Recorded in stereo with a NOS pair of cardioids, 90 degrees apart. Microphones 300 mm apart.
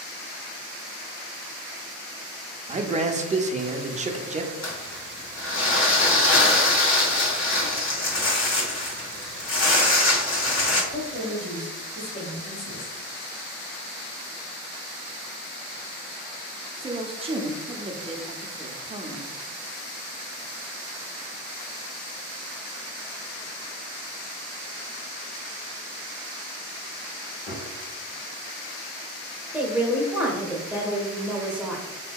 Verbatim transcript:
I grasped his hand and shook it gently. So that Jim had lifted at the full time. They really wanted a that old Noah's Ark.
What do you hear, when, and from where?
2.7 s a man speaking: 25° right, 0.6 m
4.6 s crumpling: 45° left, 1.2 m
10.9 s a woman speaking: 30° left, 1.7 m
16.8 s a woman speaking: 20° right, 0.7 m
27.5 s a gunshot: 35° left, 1.3 m
29.5 s a woman speaking: 5° right, 0.9 m